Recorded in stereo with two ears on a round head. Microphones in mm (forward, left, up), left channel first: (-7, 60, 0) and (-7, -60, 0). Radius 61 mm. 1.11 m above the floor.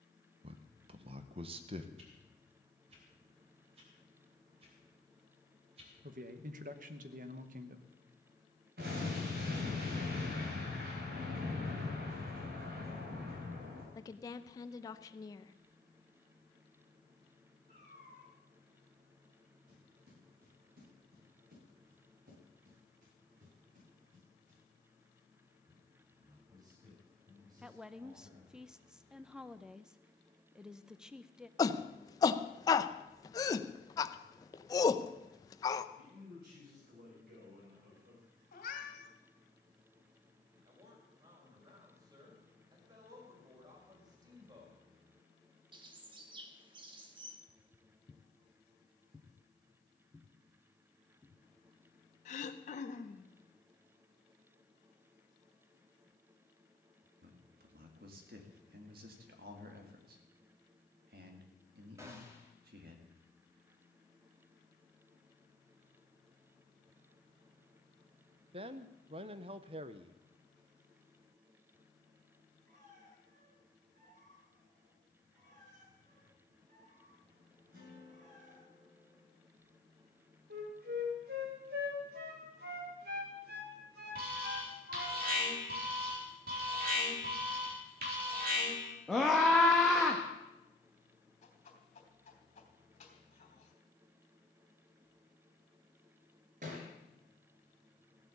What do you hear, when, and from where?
0.4 s a man speaking: 45° right (ahead or behind), 1.0 m
2.0 s a whoosh: 45° right (ahead or behind), 3.5 m
6.0 s a man speaking: 65° right (ahead or behind), 1.1 m
8.8 s an explosion: 85° right, 3.5 m
13.9 s a woman speaking: 25° left (ahead or behind), 0.7 m
17.7 s a cat meowing: 70° right (ahead or behind), 7.5 m
19.7 s footsteps: 85° right, 9 m; by 24.6 s 60° right (ahead or behind), 7 m
25.7 s a man speaking: 35° right (ahead or behind), 6 m
27.6 s a woman speaking: 5° right (ahead or behind), 0.5 m
31.6 s a shout: 25° left (ahead or behind), 0.7 m
36.0 s a man speaking: 85° right, 6 m
38.5 s a cat meowing: 70° left (ahead or behind), 2 m
40.6 s a man speaking: 30° right (ahead or behind), 4.5 m
45.7 s a bird: 40° right (ahead or behind), 1.3 m
47.5 s footsteps: 25° left (ahead or behind), 1.6 m; by 51.4 s 10° right (ahead or behind), 3.5 m
52.2 s throat clearing: 55° left (ahead or behind), 0.9 m
57.2 s a man speaking: 80° right, 2.0 m
62.0 s a gunshot: 20° right (ahead or behind), 2 m
68.5 s a man speaking: 40° right (ahead or behind), 0.6 m
72.7 s a squeak: 60° right (ahead or behind), 5 m
77.7 s a guitar: 80° right, 6.5 m
80.5 s a flute: 75° right (ahead or behind), 2.5 m
84.2 s an alarm: 75° right (ahead or behind), 3.5 m
89.1 s a scream: centre (ahead or behind), 1.2 m
91.4 s a whoosh: 55° left (ahead or behind), 3 m
96.6 s a thud: 65° right (ahead or behind), 4.5 m